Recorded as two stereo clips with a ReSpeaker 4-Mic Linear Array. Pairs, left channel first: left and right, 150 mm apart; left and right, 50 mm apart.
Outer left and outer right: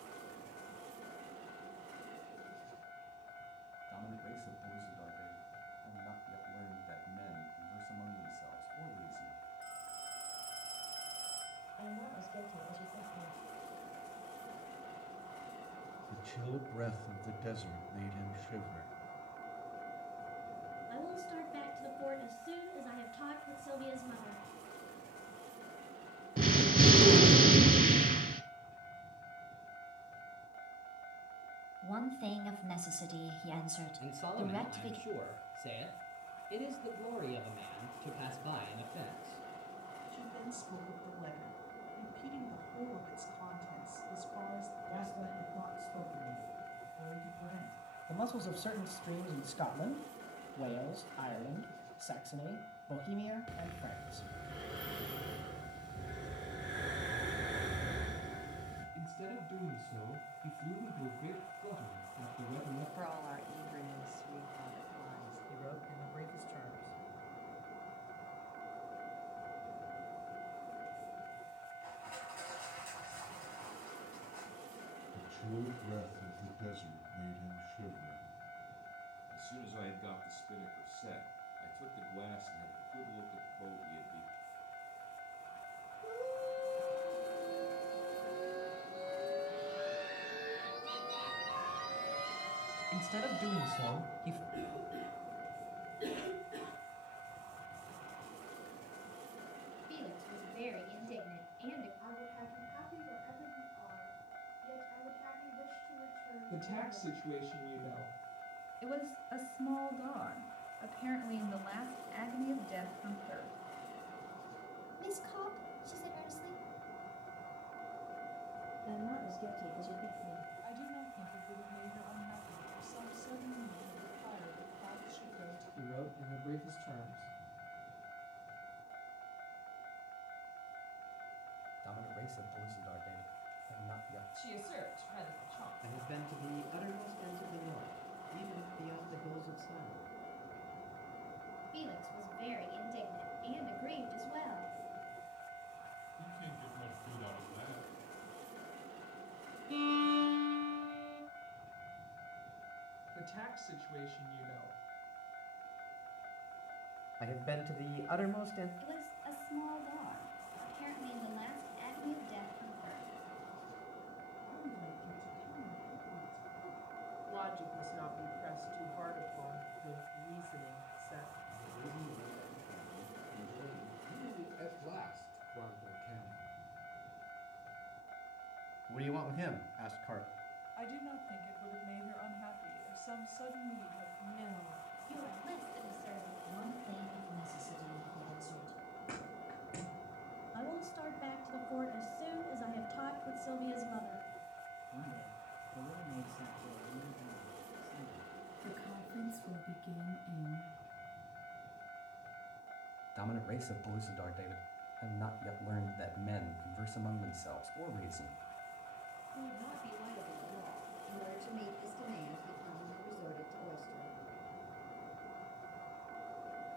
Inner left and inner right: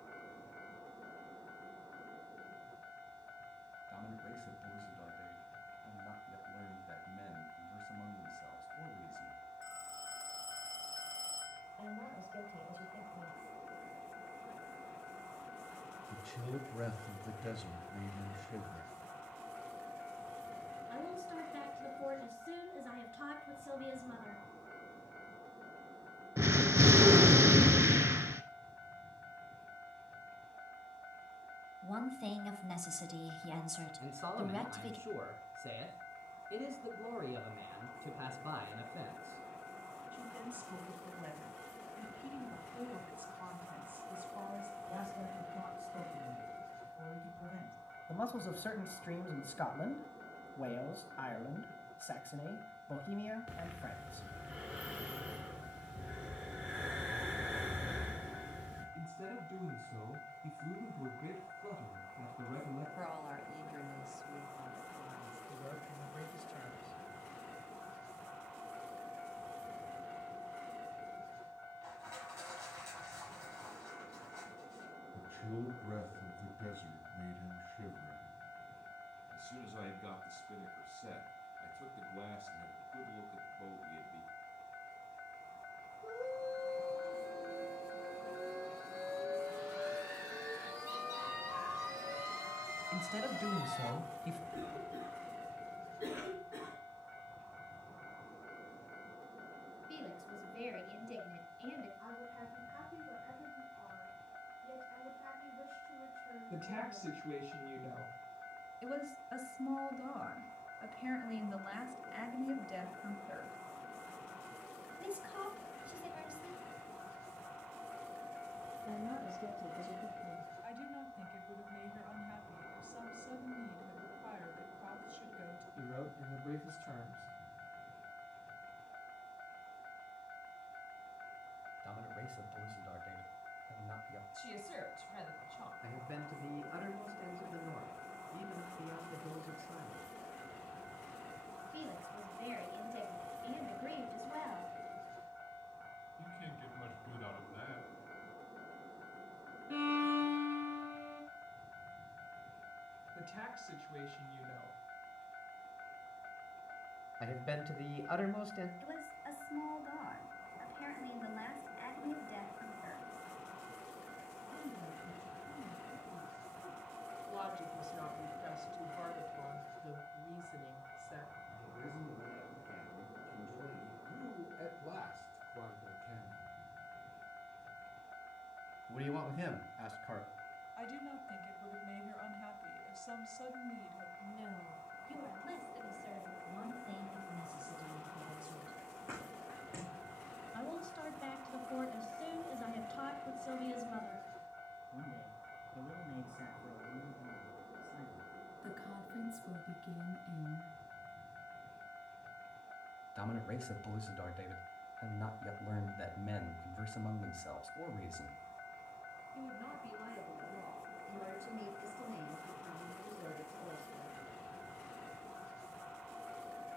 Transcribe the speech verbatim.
Dominic Race of Boys in Dark Age have not yet learned that men converse among themselves or reason. I am not as guilty as you think me. The chill breath of the desert made him shiver. I will start back to the fort as soon as I have talked with Sylvia's mother. One thing of necessity, he answered. And Solomon, the rectific- I'm sure, saith, it is the glory of a man to pass by an offense. He then spoke of the weather, repeating the whole of its contents as far as Gaspar had not spoken of it before he went. The muscles of certain streams in Scotland, Wales, Ireland, Saxony, Bohemia, and France. Instead of doing so, he flew into a great flutter like the red leopard. For all our eagerness, we thought it wise to work in the briefest terms. The chill breath of the desert made him shiver. As soon as I had got the spinnaker set, I took the glass and had a good look at the boat we had beat. Instead of doing so, he... Felix was very indignant and... I would have you happy wherever you are, yet I would have you wish to return... The tax situation, you know. It was a small dog, apparently in the last agony of death from thirst. Miss Cobb, she said earnestly. I am not as guilty as you think me. I do not think it would have made her unhappy if some sudden need of the fire that Cobb should go to. He wrote in the briefest terms. Dominic Race of Boys in Dark Age have not yet. She asserts rather than chomp. I have been to the uttermost ends of the north, even beyond the hills of Scotland. Felix was very indignant and aggrieved as well. You can't get much food out of that. The tax situation, you know. I have been to the uttermost end. It was a small dog, apparently in the last agony of death from thirst. Logic must not be pressed too hard upon the reasoning set. At last, Quantum Canon. What do you want with him? Asked Carp. I do not think it would have made her unhappy if some sudden need had... No, you are less than a servant. One thing of necessity, he answered. I will start back to the fort as soon as I have talked with Sylvia's mother. One day, the little maid sat for a long time, silent. The conference will begin in... Dominant race of Pellucidar, David, have not yet learned that men converse among themselves or reason. You would not be liable at all in order to make this demand for common preservatives elsewhere.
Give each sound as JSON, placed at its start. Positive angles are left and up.
{"t": 3.9, "sound": "a man speaking", "side_deg": 20, "distance_m": 1.4}
{"t": 9.6, "sound": "a phone ringing", "side_deg": -80, "distance_m": 5.0}
{"t": 11.8, "sound": "a woman speaking", "side_deg": -35, "distance_m": 4.5}
{"t": 16.1, "sound": "a man speaking", "side_deg": 5, "distance_m": 1.0}
{"t": 20.9, "sound": "a woman speaking", "side_deg": -45, "distance_m": 4.0}
{"t": 26.4, "sound": "an explosion", "side_deg": -65, "distance_m": 0.5}
{"t": 31.8, "sound": "a woman speaking", "side_deg": -10, "distance_m": 1.3}
{"t": 34.0, "sound": "a man speaking", "side_deg": -65, "distance_m": 2.0}
{"t": 40.1, "sound": "a woman speaking", "side_deg": -40, "distance_m": 2.0}
{"t": 44.9, "sound": "a man speaking", "side_deg": -40, "distance_m": 7.0}
{"t": 48.1, "sound": "a man speaking", "side_deg": 40, "distance_m": 1.2}
{"t": 53.5, "sound": "breathing", "side_deg": -30, "distance_m": 3.0}
{"t": 59.0, "sound": "a man speaking", "side_deg": -60, "distance_m": 2.5}
{"t": 63.0, "sound": "a woman speaking", "side_deg": -5, "distance_m": 1.4}
{"t": 65.5, "sound": "a man speaking", "side_deg": 15, "distance_m": 0.9}
{"t": 71.8, "sound": "crushing", "side_deg": -75, "distance_m": 7.0}
{"t": 75.1, "sound": "a man speaking", "side_deg": -55, "distance_m": 2.5}
{"t": 79.3, "sound": "a man speaking", "side_deg": -40, "distance_m": 2.5}
{"t": 86.0, "sound": "a scream", "side_deg": -60, "distance_m": 6.5}
{"t": 92.9, "sound": "a man speaking", "side_deg": -5, "distance_m": 1.2}
{"t": 94.5, "sound": "a cough", "side_deg": -65, "distance_m": 4.0}
{"t": 99.9, "sound": "a woman speaking", "side_deg": -10, "distance_m": 2.5}
{"t": 102.0, "sound": "a woman speaking", "side_deg": -65, "distance_m": 3.0}
{"t": 106.5, "sound": "a woman speaking", "side_deg": -35, "distance_m": 5.5}
{"t": 108.8, "sound": "a woman speaking", "side_deg": -10, "distance_m": 1.4}
{"t": 115.0, "sound": "a woman speaking", "side_deg": -30, "distance_m": 1.6}
{"t": 118.9, "sound": "a woman speaking", "side_deg": -60, "distance_m": 6.0}
{"t": 120.6, "sound": "a woman speaking", "side_deg": -30, "distance_m": 1.8}
{"t": 125.8, "sound": "a man speaking", "side_deg": -40, "distance_m": 7.0}
{"t": 131.8, "sound": "a man speaking", "side_deg": -25, "distance_m": 1.2}
{"t": 134.3, "sound": "a woman speaking", "side_deg": 10, "distance_m": 1.7}
{"t": 135.8, "sound": "a man speaking", "side_deg": -65, "distance_m": 3.0}
{"t": 141.7, "sound": "a woman speaking", "side_deg": -55, "distance_m": 2.5}
{"t": 146.2, "sound": "a man speaking", "side_deg": 35, "distance_m": 1.7}
{"t": 149.7, "sound": "a violin", "side_deg": -50, "distance_m": 1.2}
{"t": 153.2, "sound": "a woman speaking", "side_deg": -30, "distance_m": 3.5}
{"t": 157.2, "sound": "a man speaking", "side_deg": 15, "distance_m": 0.9}
{"t": 158.8, "sound": "a woman speaking", "side_deg": 45, "distance_m": 1.4}
{"t": 164.4, "sound": "a woman speaking", "side_deg": -65, "distance_m": 3.5}
{"t": 167.3, "sound": "a woman speaking", "side_deg": -15, "distance_m": 1.9}
{"t": 171.5, "sound": "a man speaking", "side_deg": -65, "distance_m": 4.0}
{"t": 174.1, "sound": "a man speaking", "side_deg": -75, "distance_m": 4.5}
{"t": 178.9, "sound": "a man speaking", "side_deg": 0, "distance_m": 1.3}
{"t": 180.8, "sound": "a woman speaking", "side_deg": 10, "distance_m": 1.4}
{"t": 184.2, "sound": "a woman speaking", "side_deg": 0, "distance_m": 2.5}
{"t": 186.4, "sound": "a woman speaking", "side_deg": -20, "distance_m": 1.6}
{"t": 189.1, "sound": "a thud", "side_deg": -85, "distance_m": 5.0}
{"t": 190.5, "sound": "a woman speaking", "side_deg": 20, "distance_m": 1.4}
{"t": 194.9, "sound": "a man speaking", "side_deg": -25, "distance_m": 4.5}
{"t": 198.6, "sound": "a woman speaking", "side_deg": -20, "distance_m": 3.0}
{"t": 203.2, "sound": "a man speaking", "side_deg": 20, "distance_m": 1.1}
{"t": 209.3, "sound": "a woman speaking", "side_deg": -65, "distance_m": 4.0}
{"t": 211.1, "sound": "a woman speaking", "side_deg": -65, "distance_m": 3.0}